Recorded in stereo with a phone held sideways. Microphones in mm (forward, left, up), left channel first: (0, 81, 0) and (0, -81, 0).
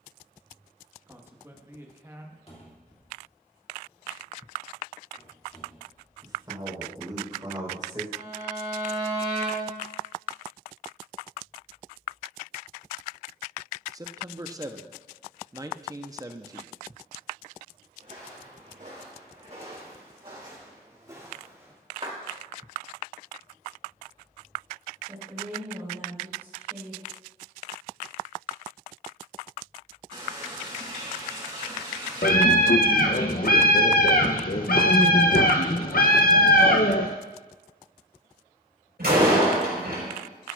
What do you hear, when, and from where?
1.1 s a man speaking: 15° right (ahead or behind), 1.3 m
2.5 s a cupboard door: 40° left (ahead or behind), 2.5 m
6.2 s a man speaking: 25° right (ahead or behind), 4 m
8.1 s a violin: 40° right (ahead or behind), 2 m
13.9 s a man speaking: 20° right (ahead or behind), 0.6 m
18.0 s footsteps: 60° right (ahead or behind), 4.5 m; by 21.7 s 15° right (ahead or behind), 4 m
22.0 s a clap: 35° right (ahead or behind), 4.5 m
25.1 s a woman speaking: 20° right (ahead or behind), 4 m
30.1 s a running tap: 35° right (ahead or behind), 4 m
32.2 s a scream: 65° left (ahead or behind), 0.6 m
39.0 s a door slam: 90° right, 4.5 m